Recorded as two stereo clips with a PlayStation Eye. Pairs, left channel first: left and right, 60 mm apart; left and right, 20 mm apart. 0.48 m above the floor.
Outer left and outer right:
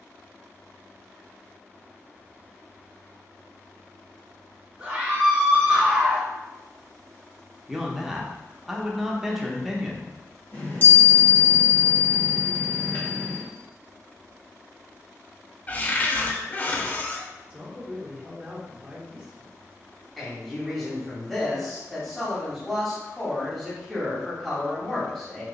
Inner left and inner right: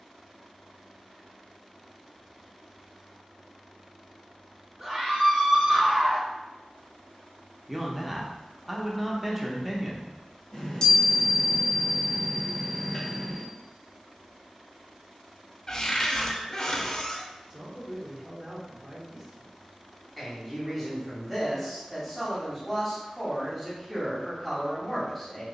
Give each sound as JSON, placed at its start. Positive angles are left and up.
{"t": 4.8, "sound": "a scream", "side_deg": -25, "distance_m": 1.6}
{"t": 7.7, "sound": "a man speaking", "side_deg": -5, "distance_m": 0.7}
{"t": 10.5, "sound": "a chime", "side_deg": 35, "distance_m": 2.0}
{"t": 15.7, "sound": "a cupboard door", "side_deg": 30, "distance_m": 0.5}
{"t": 17.5, "sound": "a man speaking", "side_deg": -20, "distance_m": 1.1}
{"t": 20.2, "sound": "a man speaking", "side_deg": 0, "distance_m": 1.4}